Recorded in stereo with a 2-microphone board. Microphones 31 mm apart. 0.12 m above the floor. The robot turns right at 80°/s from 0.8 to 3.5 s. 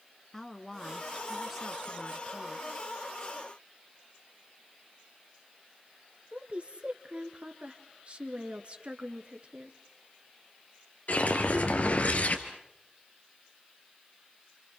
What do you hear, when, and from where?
0.3 s a woman speaking: 10° left (ahead or behind), 1.3 m; by 2.7 s 20° right (ahead or behind), 1.3 m
6.3 s a woman speaking: 40° right (ahead or behind), 1.8 m
11.1 s a whoosh: 50° left (ahead or behind), 2.5 m